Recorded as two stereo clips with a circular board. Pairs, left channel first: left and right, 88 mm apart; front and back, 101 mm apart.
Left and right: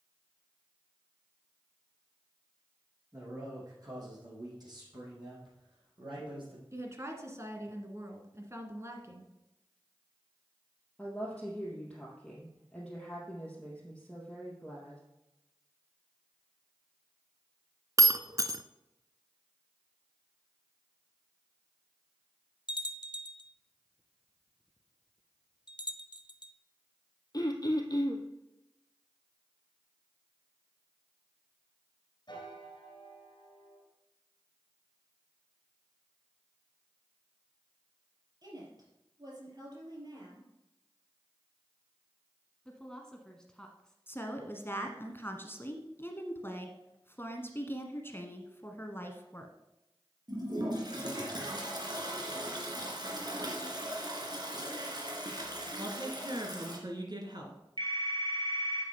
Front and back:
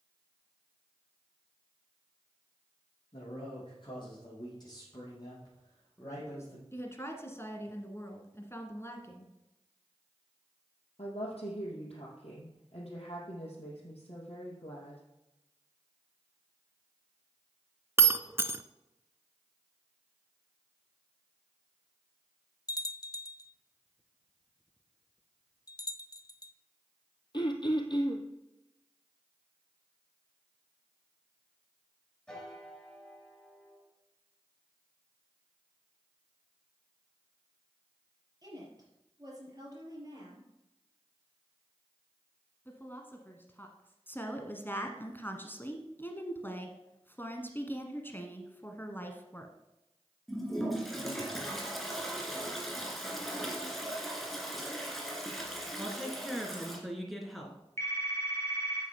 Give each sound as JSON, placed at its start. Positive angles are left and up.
{"t": 3.1, "sound": "a man speaking", "azimuth_deg": -35, "distance_m": 5.5}
{"t": 6.7, "sound": "a woman speaking", "azimuth_deg": -50, "distance_m": 1.7}
{"t": 11.0, "sound": "a woman speaking", "azimuth_deg": 5, "distance_m": 3.0}
{"t": 18.0, "sound": "breaking glass", "azimuth_deg": -120, "distance_m": 0.5}
{"t": 22.7, "sound": "a bell", "azimuth_deg": 55, "distance_m": 0.6}
{"t": 27.3, "sound": "throat clearing", "azimuth_deg": 45, "distance_m": 1.3}
{"t": 32.3, "sound": "a piano", "azimuth_deg": 80, "distance_m": 2.5}
{"t": 38.4, "sound": "a woman speaking", "azimuth_deg": -130, "distance_m": 4.0}
{"t": 42.6, "sound": "a woman speaking", "azimuth_deg": 20, "distance_m": 1.0}
{"t": 44.1, "sound": "a woman speaking", "azimuth_deg": 50, "distance_m": 1.2}
{"t": 50.3, "sound": "a toilet flushing", "azimuth_deg": -90, "distance_m": 2.5}
{"t": 55.8, "sound": "a woman speaking", "azimuth_deg": -90, "distance_m": 2.0}
{"t": 57.8, "sound": "a phone ringing", "azimuth_deg": -65, "distance_m": 2.5}